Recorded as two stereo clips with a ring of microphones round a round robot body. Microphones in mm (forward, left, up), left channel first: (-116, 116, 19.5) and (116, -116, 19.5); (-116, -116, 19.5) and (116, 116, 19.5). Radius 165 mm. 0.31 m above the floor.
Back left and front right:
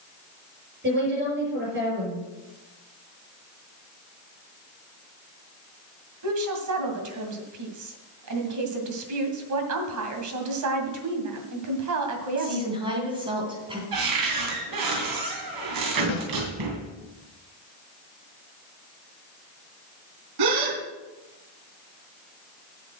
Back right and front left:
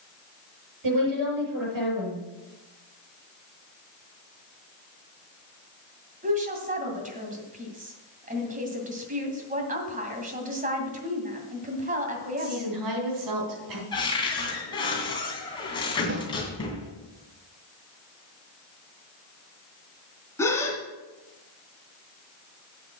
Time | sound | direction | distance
0.8 | a woman speaking | 15° left | 6.5 m
6.2 | a woman speaking | 20° right | 2 m
12.4 | a woman speaking | 30° left | 3.5 m
13.9 | a cupboard door | 60° right | 2.5 m
16.1 | a snare drum | 95° left | 1.9 m
20.4 | a gasp | 55° right | 1.7 m